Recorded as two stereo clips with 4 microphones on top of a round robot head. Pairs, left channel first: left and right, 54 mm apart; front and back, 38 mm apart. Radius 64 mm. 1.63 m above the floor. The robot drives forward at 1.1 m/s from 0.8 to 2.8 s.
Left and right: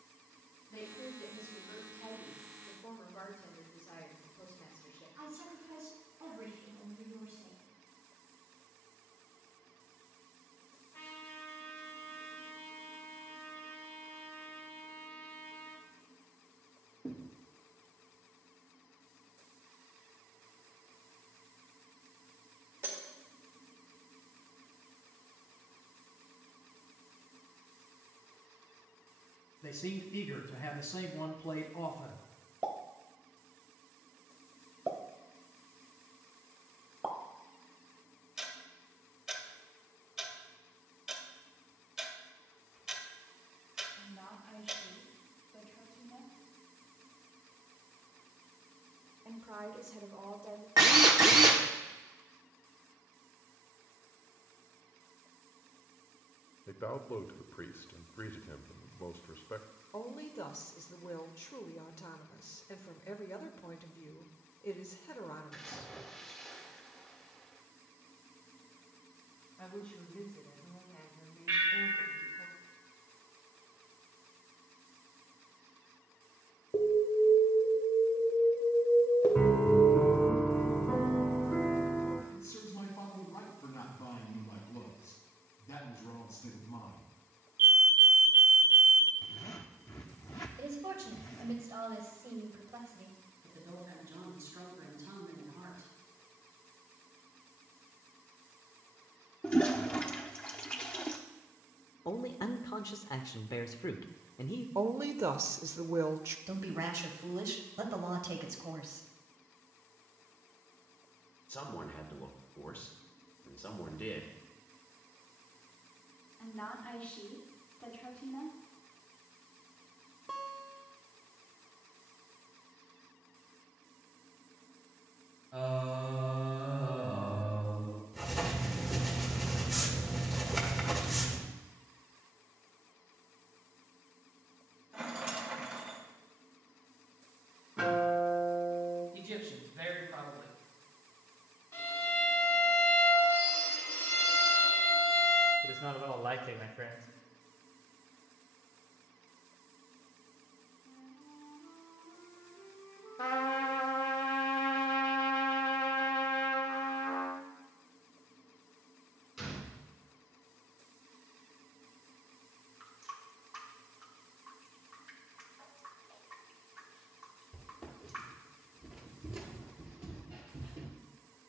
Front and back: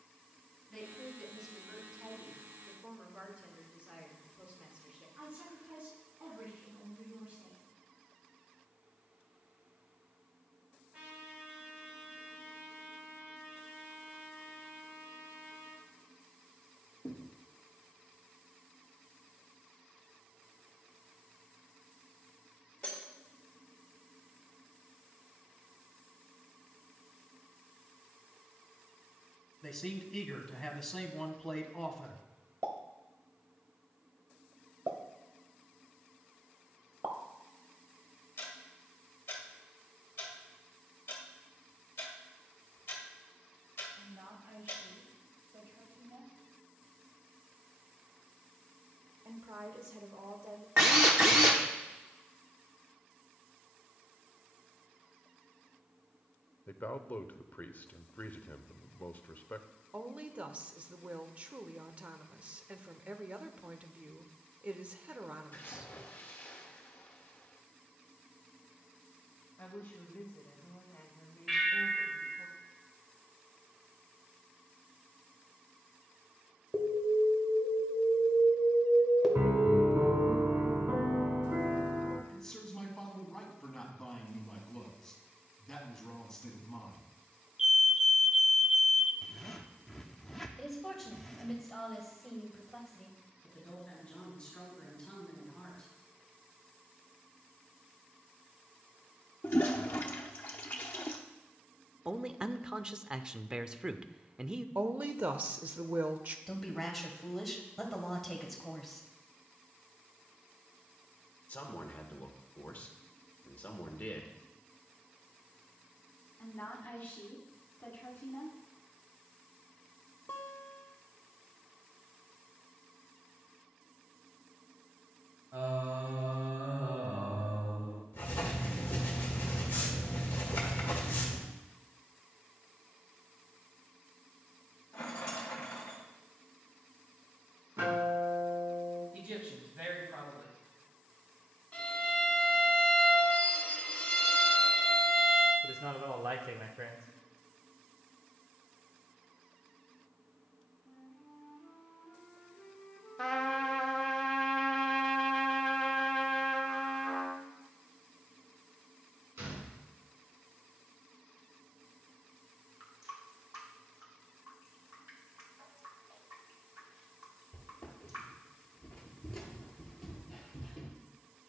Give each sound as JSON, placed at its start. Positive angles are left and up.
{"t": 0.7, "sound": "a woman speaking", "azimuth_deg": 85, "distance_m": 3.5}
{"t": 5.2, "sound": "a woman speaking", "azimuth_deg": -130, "distance_m": 3.0}
{"t": 10.9, "sound": "a trumpet", "azimuth_deg": 130, "distance_m": 3.0}
{"t": 17.0, "sound": "a thud", "azimuth_deg": 25, "distance_m": 0.9}
{"t": 22.8, "sound": "breaking glass", "azimuth_deg": -65, "distance_m": 2.5}
{"t": 29.6, "sound": "a man speaking", "azimuth_deg": 80, "distance_m": 1.5}
{"t": 32.6, "sound": "a pop", "azimuth_deg": -155, "distance_m": 0.9}
{"t": 38.4, "sound": "ticking", "azimuth_deg": -10, "distance_m": 1.5}
{"t": 44.0, "sound": "a woman speaking", "azimuth_deg": 175, "distance_m": 2.0}
{"t": 49.2, "sound": "a woman speaking", "azimuth_deg": -150, "distance_m": 0.9}
{"t": 50.8, "sound": "a drill", "azimuth_deg": -125, "distance_m": 0.7}
{"t": 56.7, "sound": "a man speaking", "azimuth_deg": 45, "distance_m": 0.6}
{"t": 59.9, "sound": "a woman speaking", "azimuth_deg": 130, "distance_m": 0.7}
{"t": 65.5, "sound": "a splash", "azimuth_deg": 10, "distance_m": 1.5}
{"t": 69.6, "sound": "a woman speaking", "azimuth_deg": 40, "distance_m": 1.2}
{"t": 71.5, "sound": "a bell", "azimuth_deg": -90, "distance_m": 1.5}
{"t": 76.7, "sound": "an alarm", "azimuth_deg": 105, "distance_m": 1.5}
{"t": 79.3, "sound": "a piano", "azimuth_deg": 160, "distance_m": 1.5}
{"t": 82.3, "sound": "a man speaking", "azimuth_deg": 80, "distance_m": 2.5}
{"t": 87.6, "sound": "a fire alarm", "azimuth_deg": -110, "distance_m": 0.6}
{"t": 89.2, "sound": "a zipper", "azimuth_deg": 80, "distance_m": 0.5}
{"t": 90.6, "sound": "a woman speaking", "azimuth_deg": -85, "distance_m": 1.5}
{"t": 93.4, "sound": "a woman speaking", "azimuth_deg": -70, "distance_m": 4.5}
{"t": 99.4, "sound": "a toilet flushing", "azimuth_deg": 25, "distance_m": 0.5}
{"t": 102.0, "sound": "a man speaking", "azimuth_deg": 110, "distance_m": 0.5}
{"t": 104.8, "sound": "a woman speaking", "azimuth_deg": -130, "distance_m": 0.5}
{"t": 106.5, "sound": "a woman speaking", "azimuth_deg": -85, "distance_m": 1.2}
{"t": 111.5, "sound": "a man speaking", "azimuth_deg": 40, "distance_m": 1.1}
{"t": 116.4, "sound": "a woman speaking", "azimuth_deg": 35, "distance_m": 1.5}
{"t": 120.3, "sound": "a guitar", "azimuth_deg": -5, "distance_m": 0.7}
{"t": 125.5, "sound": "singing", "azimuth_deg": -165, "distance_m": 0.8}
{"t": 128.1, "sound": "writing", "azimuth_deg": -5, "distance_m": 1.5}
{"t": 134.9, "sound": "a rattle", "azimuth_deg": -30, "distance_m": 1.2}
{"t": 137.8, "sound": "a guitar", "azimuth_deg": -160, "distance_m": 3.5}
{"t": 139.1, "sound": "a man speaking", "azimuth_deg": -125, "distance_m": 1.9}
{"t": 141.7, "sound": "a violin", "azimuth_deg": 60, "distance_m": 1.6}
{"t": 145.6, "sound": "a man speaking", "azimuth_deg": -140, "distance_m": 0.7}
{"t": 150.8, "sound": "a flute", "azimuth_deg": 75, "distance_m": 2.5}
{"t": 153.2, "sound": "a trumpet", "azimuth_deg": 80, "distance_m": 0.6}
{"t": 159.4, "sound": "a door slam", "azimuth_deg": -175, "distance_m": 4.0}
{"t": 162.8, "sound": "a running tap", "azimuth_deg": -155, "distance_m": 1.0}
{"t": 167.5, "sound": "footsteps", "azimuth_deg": 20, "distance_m": 2.0}